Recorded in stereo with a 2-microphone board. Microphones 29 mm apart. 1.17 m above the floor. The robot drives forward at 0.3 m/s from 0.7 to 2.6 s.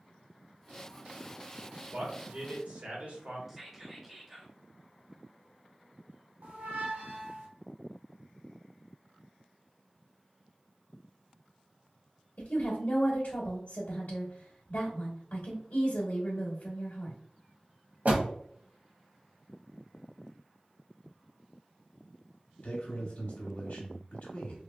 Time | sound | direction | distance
1.9 | a man speaking | 70° right (ahead or behind) | 1.1 m
3.5 | whispering | 10° right (ahead or behind) | 0.7 m
6.4 | a squeak | 80° right | 0.6 m
12.4 | a woman speaking | 80° left | 0.9 m
18.1 | a door slam | 65° right (ahead or behind) | 0.8 m
22.6 | a man speaking | 65° left (ahead or behind) | 1.1 m